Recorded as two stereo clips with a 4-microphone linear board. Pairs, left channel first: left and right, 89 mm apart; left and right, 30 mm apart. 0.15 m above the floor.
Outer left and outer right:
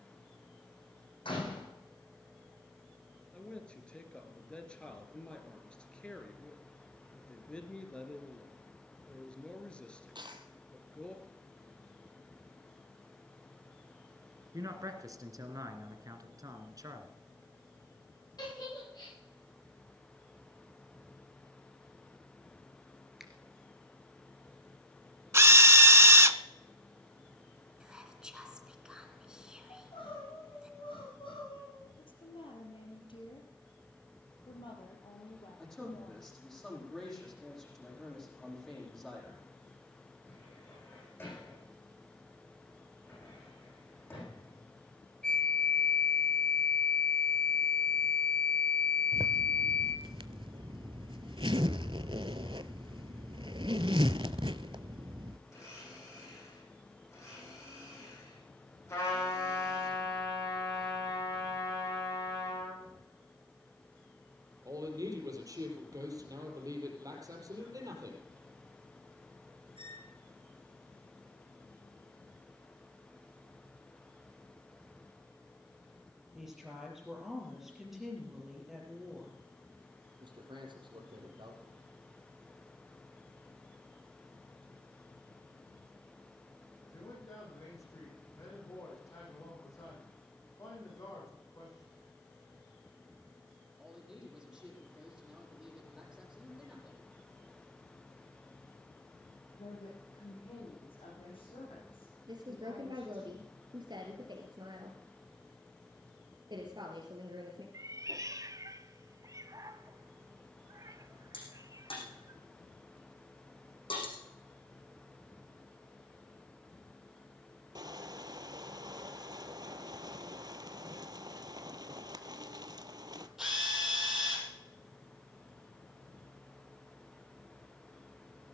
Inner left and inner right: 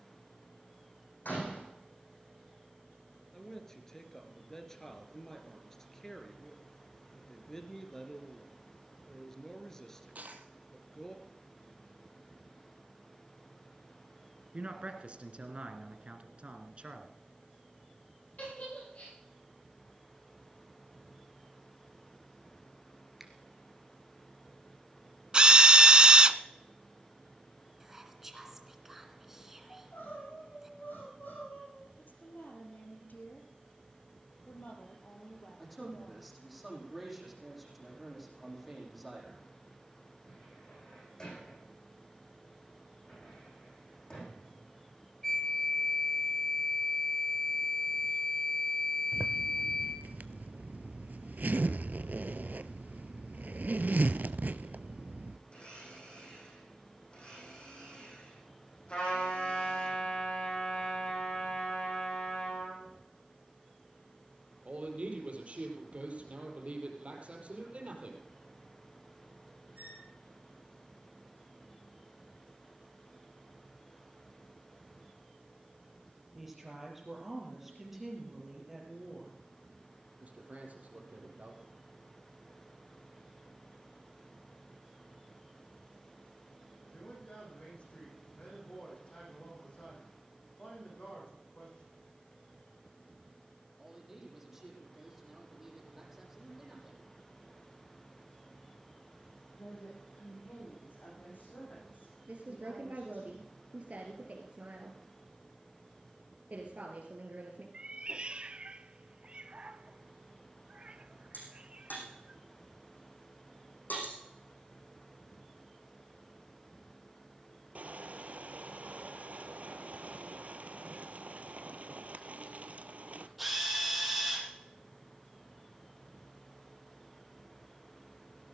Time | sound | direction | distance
1.2 | a door slam | 65° left (ahead or behind) | 6.5 m
3.3 | a man speaking | 10° left (ahead or behind) | 2 m
10.2 | a dropped coin | 60° right (ahead or behind) | 1.5 m
14.5 | a man speaking | 40° right (ahead or behind) | 1.9 m
18.4 | a giggle | 45° left (ahead or behind) | 10 m
23.2 | a finger snap | 5° right (ahead or behind) | 2.5 m
25.3 | a drill | 30° right (ahead or behind) | 0.6 m
27.8 | whispering | 10° right (ahead or behind) | 1.9 m
29.7 | crying | 70° left (ahead or behind) | 7 m
32.0 | a woman speaking | 70° left (ahead or behind) | 3.5 m
35.6 | a man speaking | 5° left (ahead or behind) | 6.5 m
40.3 | a cupboard door | 25° left (ahead or behind) | 8.5 m
45.2 | a flute | 10° left (ahead or behind) | 3 m
49.1 | a zipper | 75° right (ahead or behind) | 0.6 m
55.5 | a blender | 35° left (ahead or behind) | 9 m
58.9 | a trumpet | 40° left (ahead or behind) | 9.5 m
64.7 | a man speaking | 40° right (ahead or behind) | 4 m
69.8 | a squeak | 65° right (ahead or behind) | 3 m
76.3 | a woman speaking | 5° right (ahead or behind) | 4 m
80.2 | a man speaking | 60° right (ahead or behind) | 4 m
86.8 | a man speaking | 35° left (ahead or behind) | 8.5 m
93.8 | a man speaking | 5° right (ahead or behind) | 5.5 m
99.5 | a woman speaking | 75° left (ahead or behind) | 7.5 m
102.3 | a woman speaking | 55° right (ahead or behind) | 2.5 m
107.7 | a cat meowing | 40° right (ahead or behind) | 0.6 m
111.3 | a crack | 75° left (ahead or behind) | 6.5 m
117.8 | crushing | 50° right (ahead or behind) | 0.8 m
123.4 | a drill | 5° right (ahead or behind) | 4 m